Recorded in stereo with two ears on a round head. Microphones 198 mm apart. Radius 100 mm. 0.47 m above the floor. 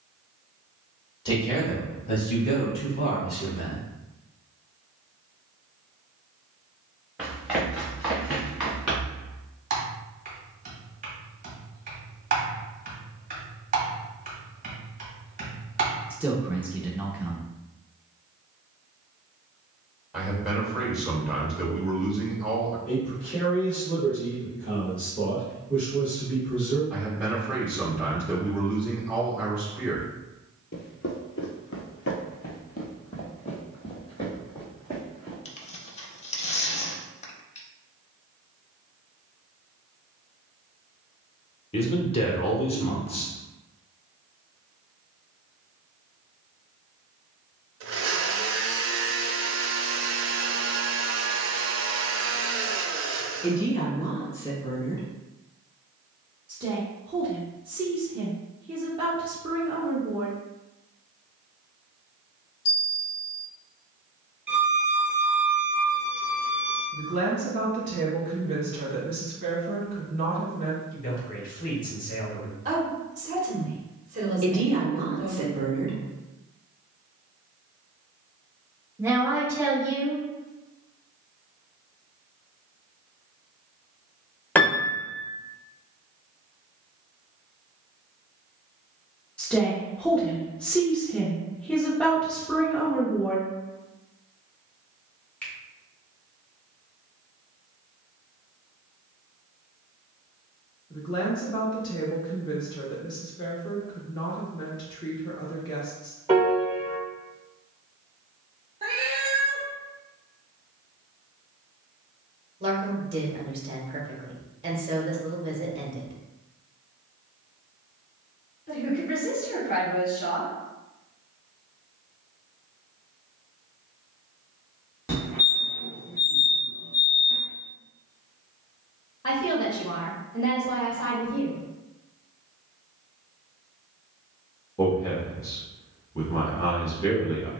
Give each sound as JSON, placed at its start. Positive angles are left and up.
{"t": 1.2, "sound": "a man speaking", "side_deg": 20, "distance_m": 1.3}
{"t": 7.2, "sound": "running footsteps", "side_deg": -5, "distance_m": 1.9}
{"t": 9.7, "sound": "typing on a keyboard", "side_deg": -35, "distance_m": 1.9}
{"t": 16.1, "sound": "a man speaking", "side_deg": -5, "distance_m": 0.7}
{"t": 20.1, "sound": "a man speaking", "side_deg": -5, "distance_m": 1.8}
{"t": 22.9, "sound": "a man speaking", "side_deg": 5, "distance_m": 1.7}
{"t": 26.9, "sound": "a man speaking", "side_deg": -5, "distance_m": 1.5}
{"t": 30.7, "sound": "footsteps", "side_deg": 50, "distance_m": 0.8}
{"t": 35.5, "sound": "tearing paper", "side_deg": 30, "distance_m": 0.7}
{"t": 41.7, "sound": "a man speaking", "side_deg": 30, "distance_m": 0.9}
{"t": 47.8, "sound": "a blender", "side_deg": -60, "distance_m": 0.7}
{"t": 53.4, "sound": "a woman speaking", "side_deg": 15, "distance_m": 1.9}
{"t": 56.5, "sound": "a woman speaking", "side_deg": -25, "distance_m": 1.0}
{"t": 62.6, "sound": "a bell", "side_deg": 65, "distance_m": 1.0}
{"t": 64.5, "sound": "a violin", "side_deg": -5, "distance_m": 0.8}
{"t": 66.9, "sound": "a woman speaking", "side_deg": -35, "distance_m": 2.0}
{"t": 70.9, "sound": "a man speaking", "side_deg": 40, "distance_m": 1.4}
{"t": 72.7, "sound": "a woman speaking", "side_deg": -35, "distance_m": 1.4}
{"t": 74.4, "sound": "a woman speaking", "side_deg": -30, "distance_m": 1.1}
{"t": 79.0, "sound": "a woman speaking", "side_deg": -10, "distance_m": 0.9}
{"t": 84.5, "sound": "a piano", "side_deg": 10, "distance_m": 0.7}
{"t": 89.4, "sound": "a woman speaking", "side_deg": 5, "distance_m": 0.9}
{"t": 95.4, "sound": "a finger snap", "side_deg": 10, "distance_m": 1.5}
{"t": 100.9, "sound": "a woman speaking", "side_deg": 20, "distance_m": 0.8}
{"t": 106.3, "sound": "a piano", "side_deg": -20, "distance_m": 1.4}
{"t": 108.8, "sound": "a cat meowing", "side_deg": -25, "distance_m": 0.7}
{"t": 112.6, "sound": "a woman speaking", "side_deg": -25, "distance_m": 1.2}
{"t": 118.7, "sound": "a woman speaking", "side_deg": 40, "distance_m": 1.7}
{"t": 125.1, "sound": "a fire alarm", "side_deg": 10, "distance_m": 1.7}
{"t": 129.2, "sound": "a woman speaking", "side_deg": 20, "distance_m": 1.8}
{"t": 134.8, "sound": "a man speaking", "side_deg": 15, "distance_m": 0.9}